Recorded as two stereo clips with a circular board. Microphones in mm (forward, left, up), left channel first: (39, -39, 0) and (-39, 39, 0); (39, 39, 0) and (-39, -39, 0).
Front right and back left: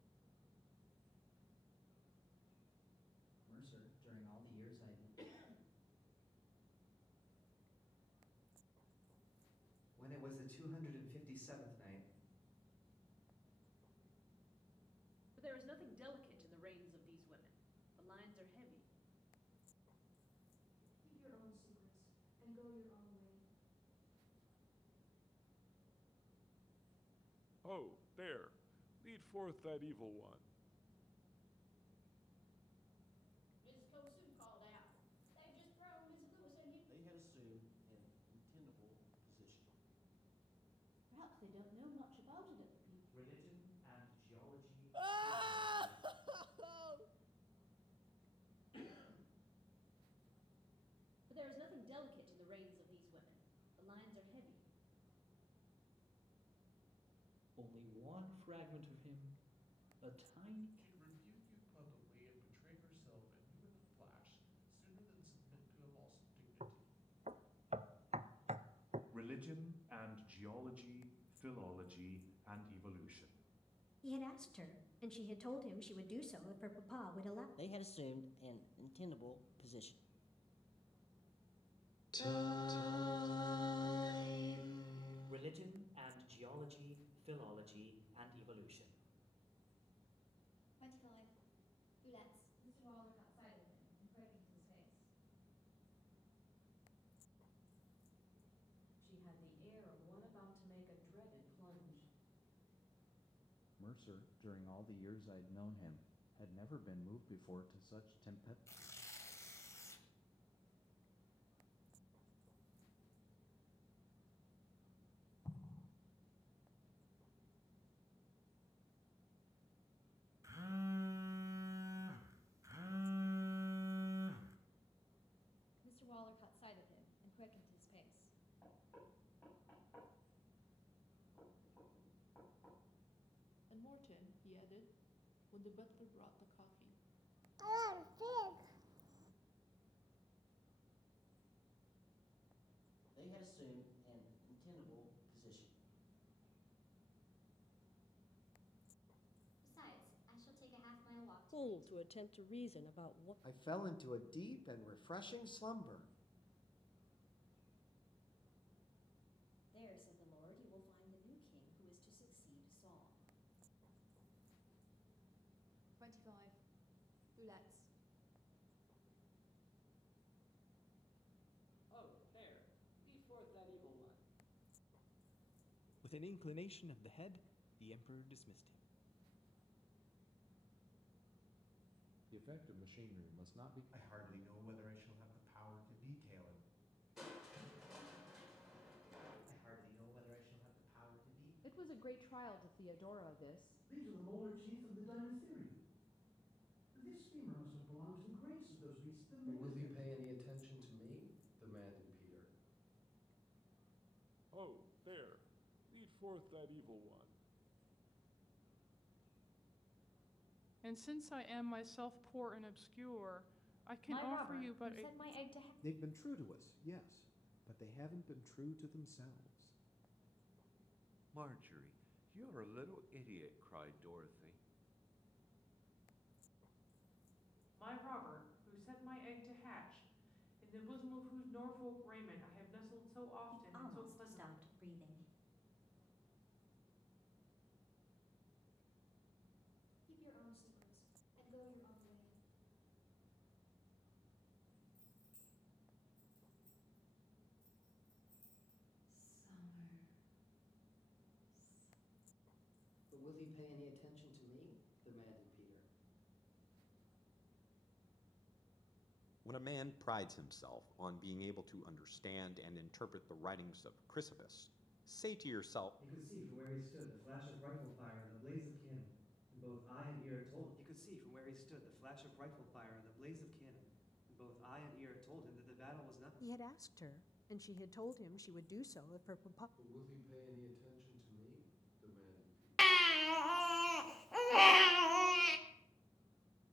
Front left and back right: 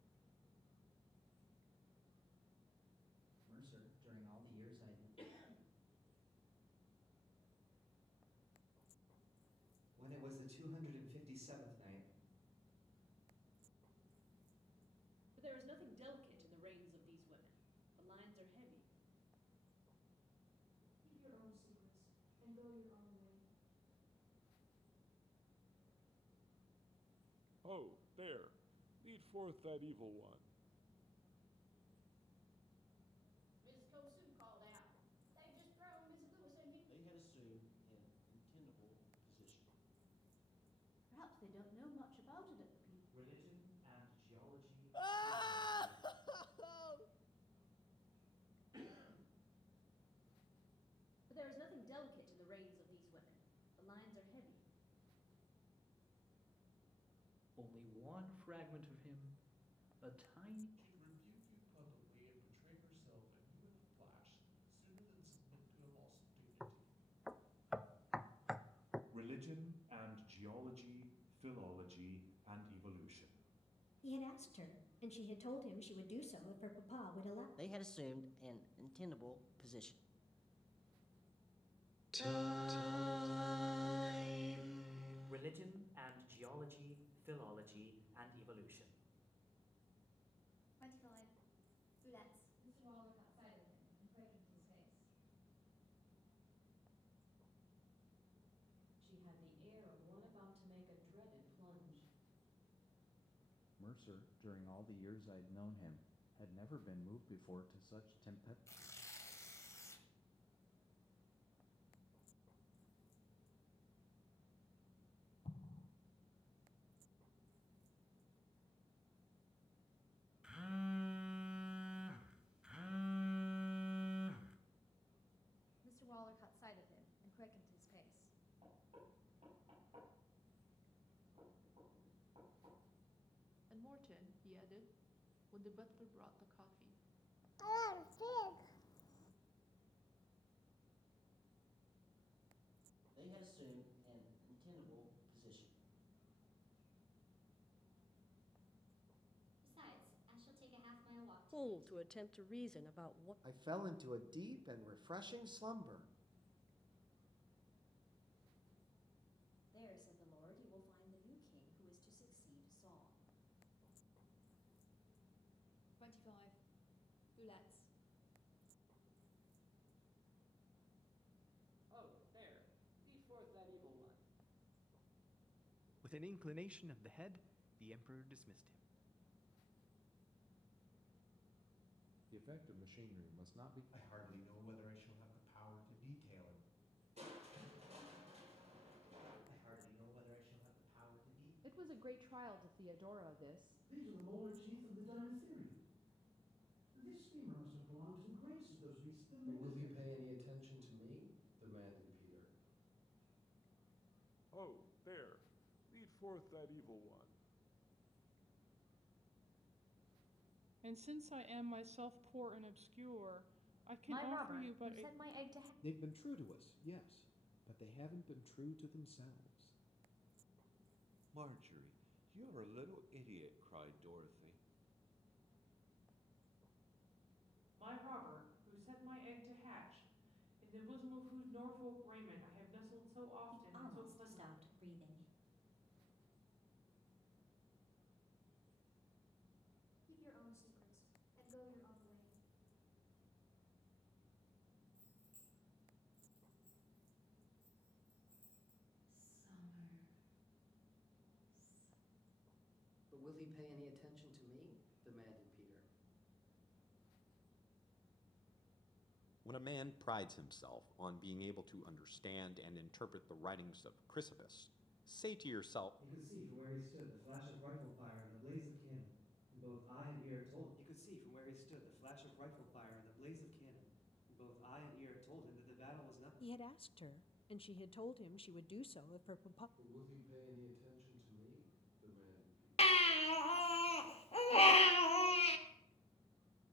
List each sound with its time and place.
3.5 s a man speaking: 90° right, 6.5 m; by 5.1 s 95° right, 5.5 m
5.2 s a cough: 10° left, 5.5 m
10.0 s a man speaking: 120° right, 5.5 m
15.4 s a woman speaking: 145° right, 3 m
21.0 s a woman speaking: 135° right, 5.5 m
27.6 s a man speaking: 135° right, 0.5 m
33.6 s a woman speaking: 80° right, 6 m
36.9 s a man speaking: 70° left, 3.5 m
41.1 s a woman speaking: 110° left, 2.5 m
43.1 s a man speaking: 115° right, 6.5 m
44.9 s crying: 90° left, 0.6 m
48.7 s a cough: 85° right, 8 m
51.3 s a woman speaking: 100° left, 2.5 m
57.6 s a man speaking: 145° left, 2.0 m
60.8 s a woman speaking: 145° right, 5.5 m
66.6 s knocking: 135° left, 0.5 m
69.1 s a man speaking: 145° right, 1.8 m
74.0 s a woman speaking: 40° left, 2 m
77.6 s a man speaking: 40° right, 0.9 m
82.1 s singing: 50° right, 1.4 m
85.3 s a man speaking: 155° left, 2.5 m
90.8 s a woman speaking: 25° right, 3.5 m
92.6 s a woman speaking: 100° right, 7.5 m
99.0 s a woman speaking: 110° right, 8 m
103.8 s a man speaking: straight ahead, 0.8 m
108.7 s tearing paper: straight ahead, 1.5 m
115.5 s an explosion: 20° left, 0.9 m
120.4 s a phone buzzing: 150° left, 1.4 m
125.8 s a woman speaking: 15° right, 1.8 m
128.6 s knocking: 115° right, 9 m
133.7 s a woman speaking: 55° right, 1.9 m
137.6 s a child speaking: 90° left, 0.6 m
143.2 s a man speaking: 95° right, 8.5 m
149.6 s a woman speaking: 100° right, 4.5 m
151.5 s a woman speaking: 40° right, 0.6 m
153.4 s a man speaking: 90° right, 1.4 m
159.7 s a woman speaking: 5° right, 3.5 m
166.0 s a woman speaking: 75° left, 1.4 m
171.9 s a man speaking: 85° right, 3.5 m
176.0 s a man speaking: 55° right, 0.6 m
182.3 s a man speaking: straight behind, 1.1 m
183.9 s a man speaking: 65° left, 5 m
187.2 s crushing: 140° right, 5 m
189.5 s a man speaking: 125° right, 5 m
191.6 s a woman speaking: 90° right, 0.8 m
193.9 s a man speaking: 115° right, 6 m
199.5 s a man speaking: 140° right, 6 m
204.5 s a man speaking: 100° left, 0.9 m
210.8 s a woman speaking: 140° right, 0.7 m
214.1 s a woman speaking: 85° right, 1.7 m
215.8 s a man speaking: 20° left, 0.7 m
221.3 s a man speaking: 150° right, 1.0 m
227.8 s a woman speaking: 125° right, 5 m
233.5 s a woman speaking: 145° right, 4.5 m
240.1 s a woman speaking: 20° right, 4.5 m
244.9 s keys jangling: 95° right, 7 m
249.1 s whispering: 105° right, 6.5 m
253.1 s a man speaking: 50° right, 3.5 m
259.4 s a man speaking: 5° left, 0.6 m
266.0 s a man speaking: 140° right, 7.5 m
270.8 s a man speaking: 40° left, 3.5 m
276.4 s a woman speaking: 15° left, 0.5 m
279.8 s a man speaking: 140° right, 6 m
282.8 s a baby crying: 45° left, 1.4 m